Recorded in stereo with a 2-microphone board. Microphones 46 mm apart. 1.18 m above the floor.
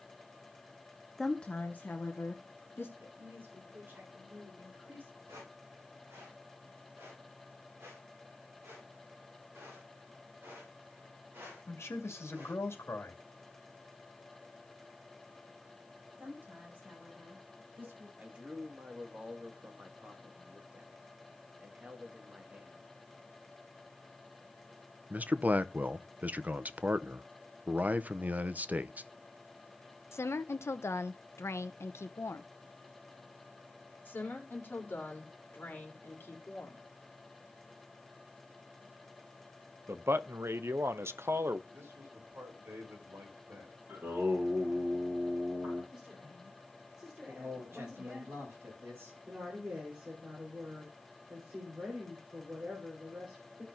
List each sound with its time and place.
1.2 s a woman speaking: centre (ahead or behind), 0.7 m; by 2.9 s 60° left (ahead or behind), 2 m
3.0 s a woman speaking: 45° right (ahead or behind), 9.5 m
5.3 s footsteps: 70° right (ahead or behind), 8.5 m; by 12.6 s 40° right (ahead or behind), 9.5 m
11.7 s a man speaking: 65° left (ahead or behind), 2.5 m
16.2 s a woman speaking: 40° right (ahead or behind), 7.5 m
18.2 s a man speaking: 30° right (ahead or behind), 2 m
25.1 s a man speaking: 35° right (ahead or behind), 0.6 m
30.1 s a woman speaking: 70° left (ahead or behind), 0.8 m
34.0 s a woman speaking: 40° left (ahead or behind), 3.5 m
39.9 s a man speaking: 65° right (ahead or behind), 0.7 m
41.7 s a man speaking: 60° right (ahead or behind), 4 m
43.9 s singing: 45° right (ahead or behind), 6 m
45.9 s a man speaking: 20° right (ahead or behind), 4 m
47.3 s a man speaking: 55° right (ahead or behind), 7 m
49.3 s a woman speaking: 40° right (ahead or behind), 4 m